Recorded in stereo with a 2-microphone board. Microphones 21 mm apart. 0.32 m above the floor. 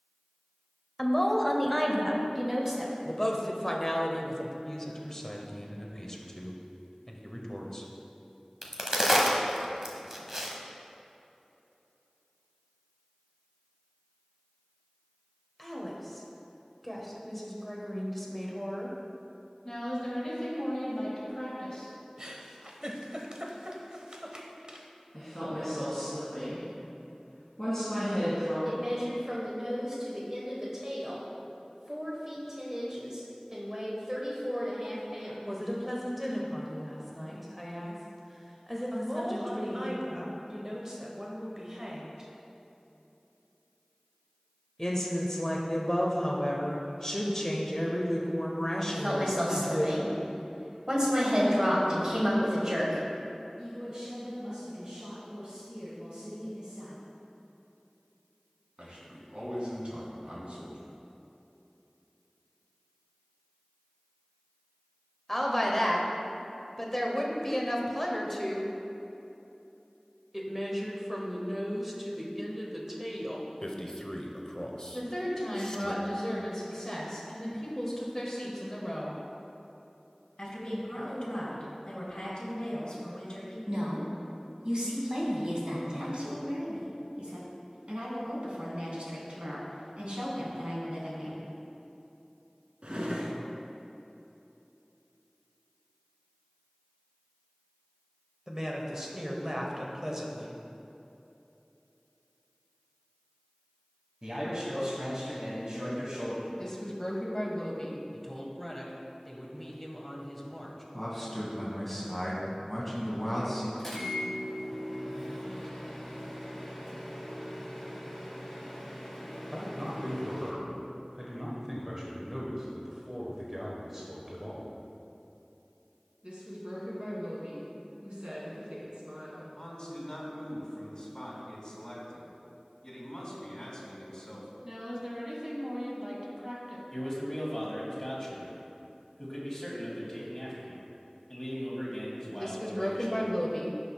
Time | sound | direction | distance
1.0 | a woman speaking | 20° left (ahead or behind) | 0.9 m
3.0 | a man speaking | 20° left (ahead or behind) | 0.9 m
4.7 | a man speaking | 25° left (ahead or behind) | 1.1 m
8.6 | a crack | 25° right (ahead or behind) | 1.2 m
15.6 | a woman speaking | 10° left (ahead or behind) | 1.4 m
19.6 | a woman speaking | 10° left (ahead or behind) | 2 m
22.2 | a giggle | 40° right (ahead or behind) | 1.0 m
25.1 | a woman speaking | 10° left (ahead or behind) | 3 m
28.6 | a woman speaking | 30° right (ahead or behind) | 1.4 m
35.4 | a woman speaking | 5° right (ahead or behind) | 1.0 m
38.9 | a woman speaking | 30° right (ahead or behind) | 1.2 m
44.8 | a woman speaking | 25° left (ahead or behind) | 0.9 m
48.9 | a woman speaking | 40° right (ahead or behind) | 1.7 m
53.6 | a woman speaking | 50° right (ahead or behind) | 2.5 m
58.8 | a man speaking | 65° right (ahead or behind) | 3 m
65.3 | a woman speaking | 15° left (ahead or behind) | 1.1 m
70.3 | a woman speaking | 10° right (ahead or behind) | 1.0 m
73.6 | a man speaking | 30° left (ahead or behind) | 1.0 m
74.9 | a woman speaking | 10° left (ahead or behind) | 1.4 m
80.4 | a woman speaking | 35° left (ahead or behind) | 2.5 m
83.7 | a woman speaking | 40° right (ahead or behind) | 2.5 m
86.0 | a woman speaking | 65° right (ahead or behind) | 3 m
92.8 | a drawer | 55° right (ahead or behind) | 1.1 m
98.5 | a man speaking | 30° right (ahead or behind) | 1.3 m
104.2 | a man speaking | 40° right (ahead or behind) | 1.8 m
106.6 | a woman speaking | 35° left (ahead or behind) | 1.6 m
108.1 | a man speaking | 15° left (ahead or behind) | 1.7 m
110.9 | a man speaking | 20° left (ahead or behind) | 2.0 m
113.8 | a microwave | 20° left (ahead or behind) | 3 m
119.5 | a man speaking | 20° right (ahead or behind) | 1.3 m
126.2 | a woman speaking | 65° right (ahead or behind) | 3 m
129.6 | a man speaking | 30° left (ahead or behind) | 3 m
134.6 | a woman speaking | 25° right (ahead or behind) | 2 m
136.9 | a man speaking | 15° left (ahead or behind) | 2.5 m
142.4 | a woman speaking | 25° left (ahead or behind) | 1.1 m